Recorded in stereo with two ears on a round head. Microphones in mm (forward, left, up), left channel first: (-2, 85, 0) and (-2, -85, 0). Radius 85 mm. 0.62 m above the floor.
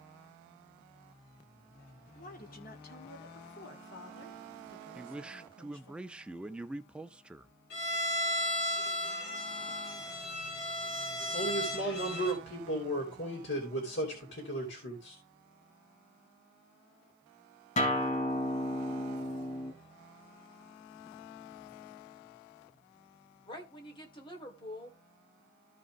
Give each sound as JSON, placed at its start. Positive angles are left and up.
{"t": 2.1, "sound": "a woman speaking", "side_deg": 45, "distance_m": 1.6}
{"t": 5.0, "sound": "a man speaking", "side_deg": -5, "distance_m": 0.5}
{"t": 7.7, "sound": "a violin", "side_deg": 65, "distance_m": 5.0}
{"t": 11.3, "sound": "a man speaking", "side_deg": 70, "distance_m": 3.0}
{"t": 17.8, "sound": "a guitar", "side_deg": 40, "distance_m": 2.0}
{"t": 23.5, "sound": "a woman speaking", "side_deg": 25, "distance_m": 2.0}